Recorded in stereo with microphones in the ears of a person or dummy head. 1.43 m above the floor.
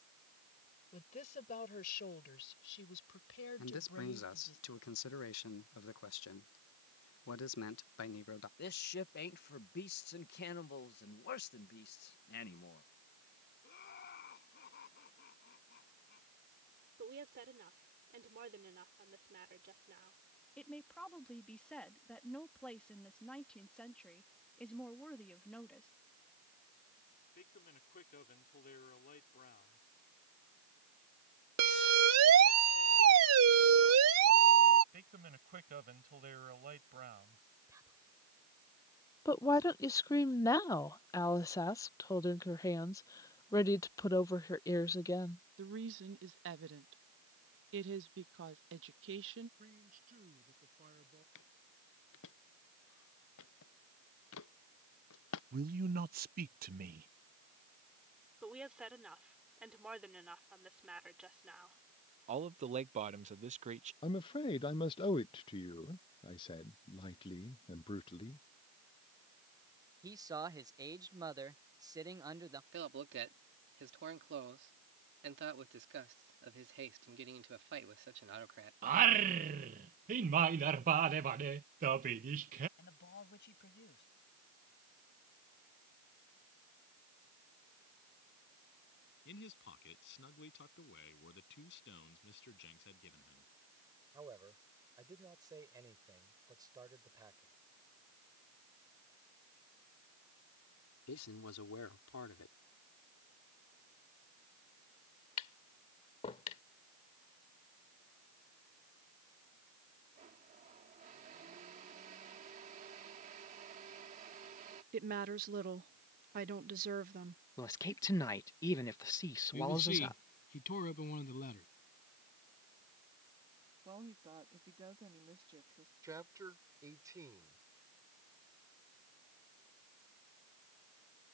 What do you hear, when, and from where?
0.9 s a woman speaking: 30° left (ahead or behind); by 4.6 s 85° left
3.6 s a man speaking: 75° left (ahead or behind)
8.6 s a man speaking: 50° left (ahead or behind)
13.6 s laughter: 50° left (ahead or behind)
17.0 s a woman speaking: 55° right (ahead or behind)
20.6 s a woman speaking: 5° left (ahead or behind)
27.4 s a man speaking: 45° left (ahead or behind)
31.6 s a siren: 80° right
34.9 s a man speaking: 45° right (ahead or behind)
37.7 s whispering: 15° right (ahead or behind)
39.2 s a woman speaking: 15° left (ahead or behind)
45.6 s a woman speaking: 70° right (ahead or behind)
49.6 s a man speaking: 45° right (ahead or behind)
51.4 s footsteps: 65° left (ahead or behind); by 55.4 s 75° left (ahead or behind)
55.5 s a man speaking: 45° right (ahead or behind)
58.4 s a woman speaking: 5° right (ahead or behind)
62.3 s a man speaking: 35° right (ahead or behind)
64.0 s a man speaking: 25° left (ahead or behind)
70.0 s a man speaking: 20° right (ahead or behind)
72.7 s a man speaking: 65° right (ahead or behind)
78.8 s singing: 45° right (ahead or behind)
82.8 s a man speaking: 55° left (ahead or behind)
89.2 s a man speaking: 60° left (ahead or behind)
94.1 s a man speaking: 15° right (ahead or behind)
101.1 s a man speaking: 85° left
105.4 s tapping: 30° left (ahead or behind)
110.2 s a blender: 45° right (ahead or behind)
114.9 s a woman speaking: 50° right (ahead or behind)
117.6 s a man speaking: 15° left (ahead or behind)
119.5 s a man speaking: 45° left (ahead or behind)
123.8 s a woman speaking: 25° right (ahead or behind)
126.0 s a man speaking: 15° right (ahead or behind)